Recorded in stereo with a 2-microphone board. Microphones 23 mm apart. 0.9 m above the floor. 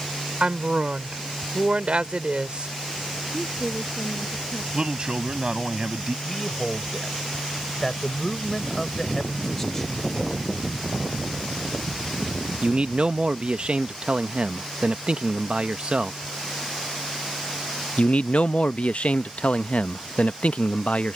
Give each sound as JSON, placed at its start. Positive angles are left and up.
{"t": 0.4, "sound": "a woman speaking", "side_deg": -50}
{"t": 3.3, "sound": "a woman speaking", "side_deg": -5}
{"t": 4.7, "sound": "a man speaking", "side_deg": -35}
{"t": 6.2, "sound": "a man speaking", "side_deg": 15}
{"t": 12.6, "sound": "a man speaking", "side_deg": -50}
{"t": 18.0, "sound": "a man speaking", "side_deg": 60}